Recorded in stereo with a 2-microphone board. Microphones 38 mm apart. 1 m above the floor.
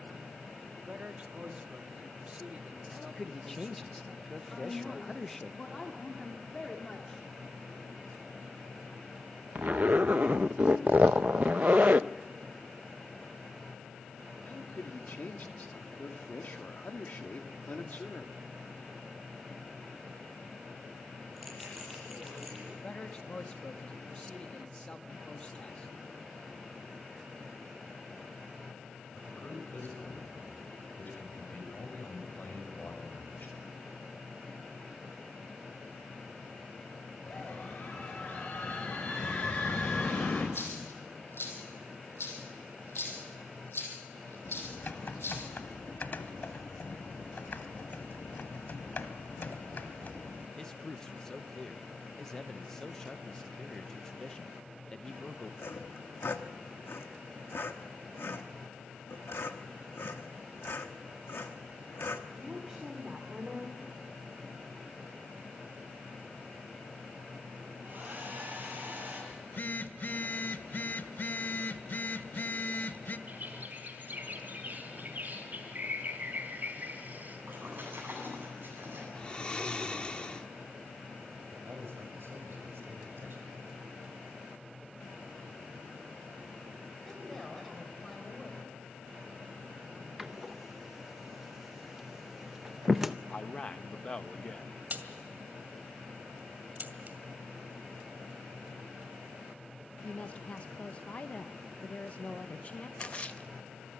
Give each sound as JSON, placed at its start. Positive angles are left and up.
{"t": 0.9, "sound": "a man speaking", "side_deg": -35, "distance_m": 1.5}
{"t": 2.9, "sound": "a man speaking", "side_deg": 10, "distance_m": 0.9}
{"t": 4.5, "sound": "a woman speaking", "side_deg": 15, "distance_m": 2.0}
{"t": 9.6, "sound": "a zipper", "side_deg": -45, "distance_m": 0.5}
{"t": 14.4, "sound": "a man speaking", "side_deg": 50, "distance_m": 1.9}
{"t": 21.4, "sound": "a bell", "side_deg": 0, "distance_m": 8.0}
{"t": 22.8, "sound": "a man speaking", "side_deg": 30, "distance_m": 1.9}
{"t": 29.1, "sound": "a man speaking", "side_deg": 55, "distance_m": 5.5}
{"t": 37.3, "sound": "a scream", "side_deg": 40, "distance_m": 5.0}
{"t": 40.5, "sound": "a dropped coin", "side_deg": 75, "distance_m": 4.5}
{"t": 44.5, "sound": "typing on a keyboard", "side_deg": 55, "distance_m": 1.3}
{"t": 50.6, "sound": "a man speaking", "side_deg": 15, "distance_m": 0.7}
{"t": 55.6, "sound": "sawing", "side_deg": 85, "distance_m": 1.4}
{"t": 62.4, "sound": "a woman speaking", "side_deg": -15, "distance_m": 2.5}
{"t": 67.8, "sound": "a hair dryer", "side_deg": -45, "distance_m": 7.0}
{"t": 69.3, "sound": "a phone buzzing", "side_deg": 55, "distance_m": 1.0}
{"t": 73.3, "sound": "a bird", "side_deg": -50, "distance_m": 3.5}
{"t": 77.5, "sound": "a splash", "side_deg": -60, "distance_m": 9.5}
{"t": 79.2, "sound": "snoring", "side_deg": 25, "distance_m": 1.1}
{"t": 81.5, "sound": "a man speaking", "side_deg": -85, "distance_m": 6.0}
{"t": 87.0, "sound": "a woman speaking", "side_deg": 5, "distance_m": 6.0}
{"t": 90.2, "sound": "a door slam", "side_deg": -10, "distance_m": 0.7}
{"t": 93.3, "sound": "a man speaking", "side_deg": 30, "distance_m": 0.8}
{"t": 94.9, "sound": "a crack", "side_deg": -50, "distance_m": 2.0}
{"t": 100.0, "sound": "a woman speaking", "side_deg": 35, "distance_m": 0.9}
{"t": 103.0, "sound": "a splash", "side_deg": 35, "distance_m": 0.7}